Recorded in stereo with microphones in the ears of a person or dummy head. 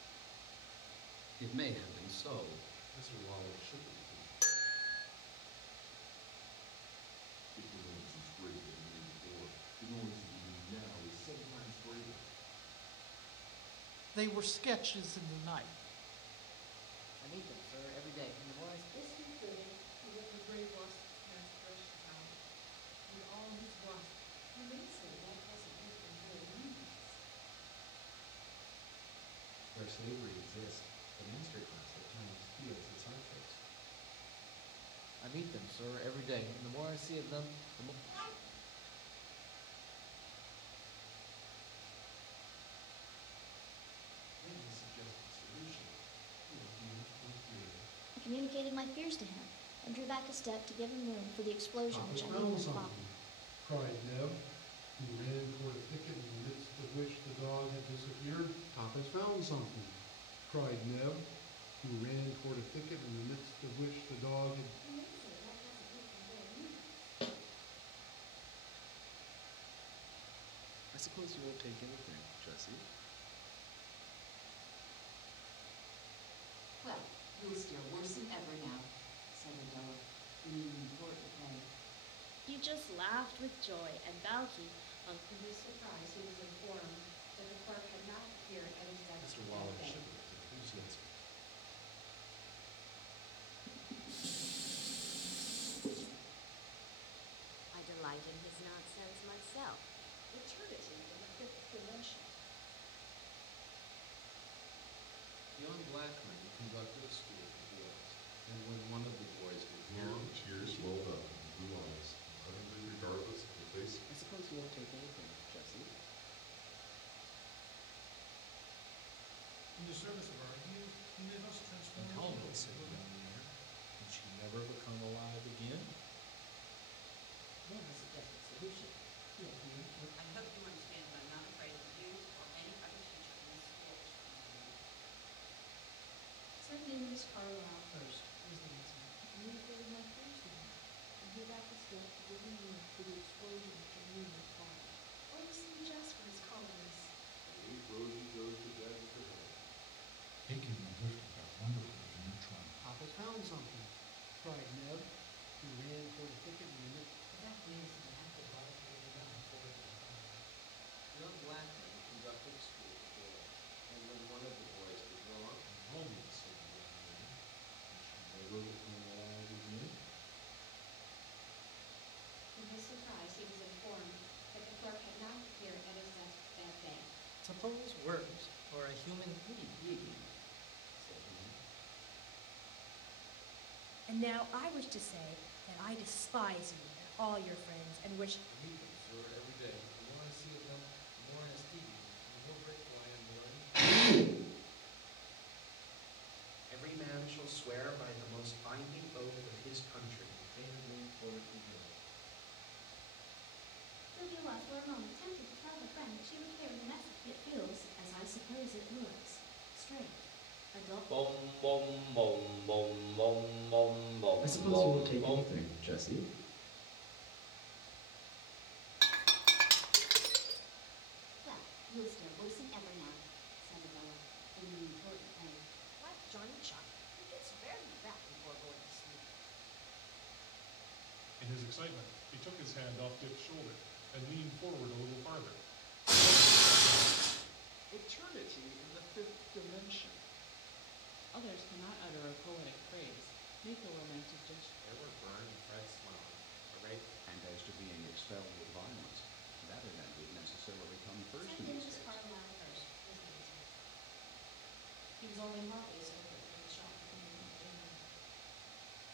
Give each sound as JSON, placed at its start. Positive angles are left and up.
{"t": 1.4, "sound": "a man speaking", "side_deg": -60, "distance_m": 0.7}
{"t": 2.9, "sound": "a man speaking", "side_deg": 25, "distance_m": 4.0}
{"t": 4.4, "sound": "a bell", "side_deg": 25, "distance_m": 0.8}
{"t": 7.6, "sound": "a man speaking", "side_deg": 5, "distance_m": 1.7}
{"t": 14.2, "sound": "a man speaking", "side_deg": -70, "distance_m": 0.7}
{"t": 17.2, "sound": "a man speaking", "side_deg": 10, "distance_m": 1.0}
{"t": 18.9, "sound": "a woman speaking", "side_deg": -10, "distance_m": 3.5}
{"t": 20.3, "sound": "a woman speaking", "side_deg": -65, "distance_m": 1.0}
{"t": 24.5, "sound": "a woman speaking", "side_deg": 10, "distance_m": 2.5}
{"t": 29.7, "sound": "a man speaking", "side_deg": 40, "distance_m": 2.5}
{"t": 35.2, "sound": "a man speaking", "side_deg": -25, "distance_m": 0.8}
{"t": 38.0, "sound": "a child speaking", "side_deg": 0, "distance_m": 3.5}
{"t": 44.4, "sound": "a man speaking", "side_deg": -40, "distance_m": 3.0}
{"t": 48.2, "sound": "a woman speaking", "side_deg": 0, "distance_m": 0.9}
{"t": 51.9, "sound": "a man speaking", "side_deg": 35, "distance_m": 4.0}
{"t": 58.7, "sound": "a man speaking", "side_deg": 75, "distance_m": 0.6}
{"t": 64.8, "sound": "a woman speaking", "side_deg": 10, "distance_m": 4.0}
{"t": 67.2, "sound": "a snare drum", "side_deg": 30, "distance_m": 0.6}
{"t": 70.9, "sound": "a man speaking", "side_deg": -70, "distance_m": 0.5}
{"t": 76.8, "sound": "a woman speaking", "side_deg": 15, "distance_m": 3.5}
{"t": 82.5, "sound": "a woman speaking", "side_deg": -35, "distance_m": 0.6}
{"t": 85.3, "sound": "a woman speaking", "side_deg": 30, "distance_m": 4.5}
{"t": 89.2, "sound": "a man speaking", "side_deg": -40, "distance_m": 1.4}
{"t": 93.7, "sound": "dishes clattering", "side_deg": -5, "distance_m": 0.8}
{"t": 97.7, "sound": "a woman speaking", "side_deg": 65, "distance_m": 0.6}
{"t": 100.3, "sound": "a woman speaking", "side_deg": -5, "distance_m": 2.5}
{"t": 105.6, "sound": "a man speaking", "side_deg": -60, "distance_m": 1.1}
{"t": 109.8, "sound": "a man speaking", "side_deg": 35, "distance_m": 3.5}
{"t": 114.1, "sound": "a man speaking", "side_deg": 20, "distance_m": 0.8}
{"t": 119.8, "sound": "a man speaking", "side_deg": 55, "distance_m": 3.0}
{"t": 122.0, "sound": "a man speaking", "side_deg": -65, "distance_m": 0.9}
{"t": 127.7, "sound": "a man speaking", "side_deg": 60, "distance_m": 2.0}
{"t": 130.2, "sound": "a woman speaking", "side_deg": -75, "distance_m": 2.5}
{"t": 136.6, "sound": "a woman speaking", "side_deg": 35, "distance_m": 2.5}
{"t": 139.2, "sound": "a woman speaking", "side_deg": -30, "distance_m": 1.7}
{"t": 145.3, "sound": "a woman speaking", "side_deg": -10, "distance_m": 3.5}
{"t": 147.5, "sound": "a man speaking", "side_deg": 20, "distance_m": 4.0}
{"t": 150.5, "sound": "a man speaking", "side_deg": -25, "distance_m": 1.1}
{"t": 152.8, "sound": "a man speaking", "side_deg": -20, "distance_m": 1.3}
{"t": 157.3, "sound": "a man speaking", "side_deg": -35, "distance_m": 2.5}
{"t": 161.1, "sound": "a man speaking", "side_deg": 5, "distance_m": 1.9}
{"t": 165.7, "sound": "a man speaking", "side_deg": 20, "distance_m": 2.5}
{"t": 172.6, "sound": "a woman speaking", "side_deg": 35, "distance_m": 1.5}
{"t": 177.4, "sound": "a man speaking", "side_deg": -75, "distance_m": 1.0}
{"t": 179.4, "sound": "a man speaking", "side_deg": -15, "distance_m": 2.5}
{"t": 184.1, "sound": "a woman speaking", "side_deg": -60, "distance_m": 0.9}
{"t": 188.5, "sound": "a man speaking", "side_deg": 55, "distance_m": 1.2}
{"t": 193.7, "sound": "a drill", "side_deg": 10, "distance_m": 4.5}
{"t": 196.7, "sound": "a man speaking", "side_deg": -15, "distance_m": 3.5}
{"t": 200.6, "sound": "a man speaking", "side_deg": 65, "distance_m": 1.4}
{"t": 204.2, "sound": "a woman speaking", "side_deg": 20, "distance_m": 2.0}
{"t": 207.2, "sound": "a woman speaking", "side_deg": -5, "distance_m": 2.0}
{"t": 211.1, "sound": "singing", "side_deg": -35, "distance_m": 0.9}
{"t": 214.4, "sound": "a man speaking", "side_deg": 45, "distance_m": 1.8}
{"t": 219.0, "sound": "breaking glass", "side_deg": -20, "distance_m": 0.9}
{"t": 221.4, "sound": "a woman speaking", "side_deg": -65, "distance_m": 1.1}
{"t": 226.0, "sound": "a man speaking", "side_deg": -5, "distance_m": 1.3}
{"t": 231.4, "sound": "a man speaking", "side_deg": -60, "distance_m": 1.4}
{"t": 236.1, "sound": "breaking glass", "side_deg": 10, "distance_m": 4.0}
{"t": 237.9, "sound": "a woman speaking", "side_deg": 10, "distance_m": 1.0}
{"t": 241.3, "sound": "a woman speaking", "side_deg": 20, "distance_m": 0.6}
{"t": 244.8, "sound": "a man speaking", "side_deg": -40, "distance_m": 1.1}
{"t": 247.3, "sound": "a man speaking", "side_deg": -10, "distance_m": 0.6}
{"t": 251.4, "sound": "a woman speaking", "side_deg": -10, "distance_m": 3.0}
{"t": 255.2, "sound": "a woman speaking", "side_deg": -35, "distance_m": 3.5}